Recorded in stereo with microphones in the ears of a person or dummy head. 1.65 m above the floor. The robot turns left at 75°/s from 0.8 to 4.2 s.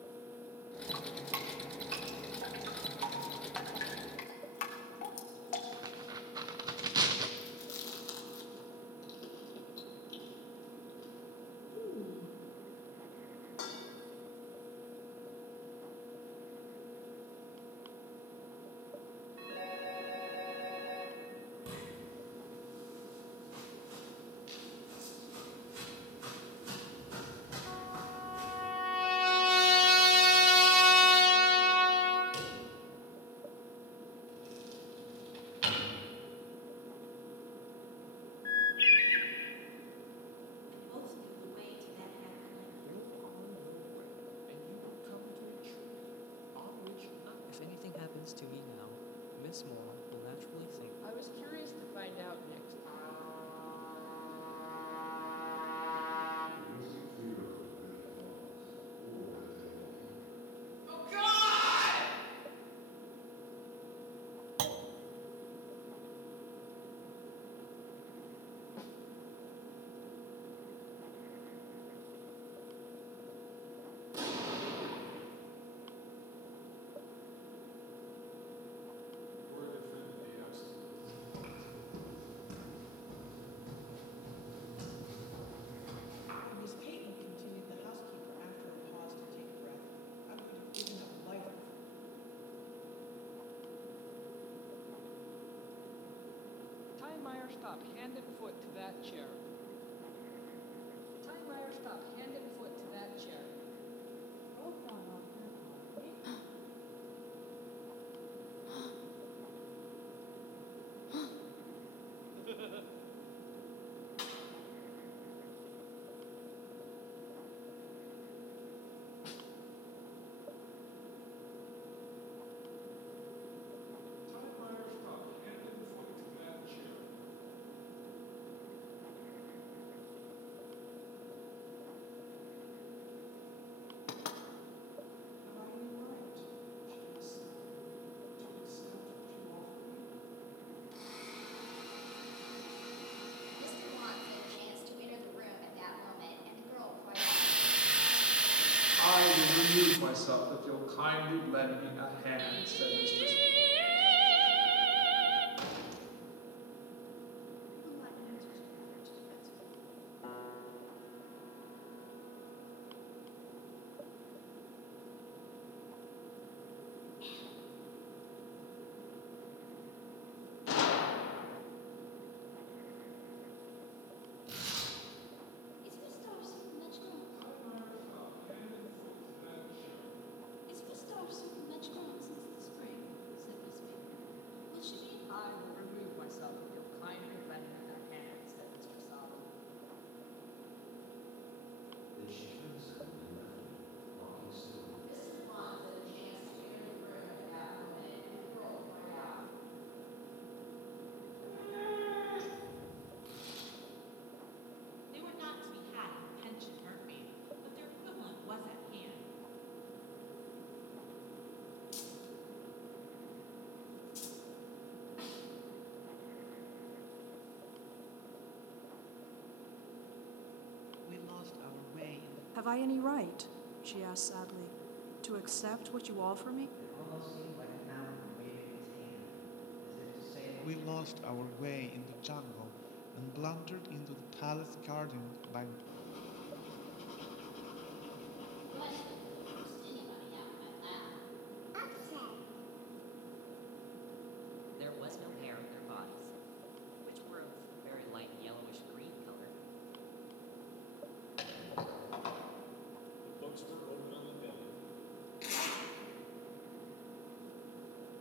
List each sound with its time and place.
0.9 s dripping: 15° left (ahead or behind), 1.4 m; by 5.6 s 40° left (ahead or behind), 1.4 m
5.7 s tearing paper: 25° right (ahead or behind), 0.7 m
7.4 s chewing: 20° left (ahead or behind), 2 m
13.6 s dishes clattering: 60° left (ahead or behind), 1.7 m
19.4 s a phone ringing: 85° right, 6.5 m
21.6 s footsteps: 70° right (ahead or behind), 9.5 m; by 28.6 s 75° right (ahead or behind), 15 m
27.6 s a trumpet: centre (ahead or behind), 6 m
32.3 s a drawer: 65° right (ahead or behind), 3 m
38.5 s a bird: 15° left (ahead or behind), 0.6 m
40.7 s a woman speaking: 85° right, 3.5 m
42.8 s a man speaking: 70° right (ahead or behind), 1.6 m
47.5 s a man speaking: 80° left, 0.7 m
51.0 s a woman speaking: 15° left (ahead or behind), 1.3 m
52.8 s a trumpet: 20° left (ahead or behind), 5 m
56.6 s a man speaking: 50° right (ahead or behind), 4.5 m
60.9 s a shout: 70° right (ahead or behind), 7 m
64.6 s a clunk: 60° right (ahead or behind), 0.5 m
68.8 s a snare drum: 15° left (ahead or behind), 0.9 m
74.1 s an explosion: 15° right (ahead or behind), 1.7 m
79.5 s a man speaking: 75° right (ahead or behind), 3 m
81.0 s footsteps: 60° right (ahead or behind), 4.5 m; by 86.3 s 40° right (ahead or behind), 11 m
86.4 s a woman speaking: 60° left (ahead or behind), 4 m
90.7 s a crack: 40° right (ahead or behind), 1.2 m
97.0 s a man speaking: centre (ahead or behind), 0.9 m
101.2 s a man speaking: 15° right (ahead or behind), 2 m
104.5 s a woman speaking: 10° left (ahead or behind), 1.5 m
106.2 s a gasp: 55° left (ahead or behind), 1.0 m
112.4 s laughter: 45° right (ahead or behind), 0.7 m
114.2 s breaking glass: 60° left (ahead or behind), 4.5 m
119.2 s a snare drum: 40° left (ahead or behind), 0.8 m
124.3 s a man speaking: 80° right, 5.5 m
134.1 s knocking: 60° left (ahead or behind), 1.3 m
135.4 s a woman speaking: 70° right (ahead or behind), 7 m
140.9 s a blender: 10° left (ahead or behind), 2 m
143.6 s a woman speaking: 75° right (ahead or behind), 3.5 m
147.2 s a drill: 5° right (ahead or behind), 0.5 m
149.0 s a woman speaking: 80° right, 3.5 m
152.4 s singing: 45° right (ahead or behind), 0.8 m
155.6 s a door slam: 80° right, 2.5 m
157.8 s a woman speaking: 70° left (ahead or behind), 3.5 m
160.2 s a piano: 30° left (ahead or behind), 1.0 m
167.2 s whispering: 40° left (ahead or behind), 3 m
170.7 s a gunshot: 70° left (ahead or behind), 0.9 m
174.5 s tearing paper: 65° right (ahead or behind), 8.5 m
175.8 s a woman speaking: 45° left (ahead or behind), 3.5 m
177.3 s a man speaking: 65° right (ahead or behind), 7.5 m
180.7 s a woman speaking: 70° left (ahead or behind), 3.5 m
185.3 s a woman speaking: 60° left (ahead or behind), 2 m
192.2 s a man speaking: 55° right (ahead or behind), 6 m
195.0 s a woman speaking: 85° right, 4 m
201.2 s a cat meowing: 55° right (ahead or behind), 2 m
203.2 s tearing paper: 55° right (ahead or behind), 4.5 m
205.1 s a woman speaking: 45° right (ahead or behind), 2 m
211.9 s crumpling: 40° left (ahead or behind), 2.5 m
215.2 s a snare drum: 10° right (ahead or behind), 5 m
221.1 s a man speaking: 45° right (ahead or behind), 1.1 m
222.6 s a woman speaking: 75° right (ahead or behind), 0.5 m
226.8 s a man speaking: 15° right (ahead or behind), 6.5 m
230.6 s a man speaking: 45° left (ahead or behind), 0.6 m
235.9 s writing: 40° left (ahead or behind), 1.3 m
238.7 s a woman speaking: 35° right (ahead or behind), 3.5 m
241.7 s a child speaking: 20° right (ahead or behind), 1.4 m
244.8 s a man speaking: 80° right, 1.3 m
251.4 s a toilet flushing: 35° left (ahead or behind), 2.5 m
253.2 s a man speaking: 35° left (ahead or behind), 5 m
255.4 s a zipper: 45° left (ahead or behind), 5.5 m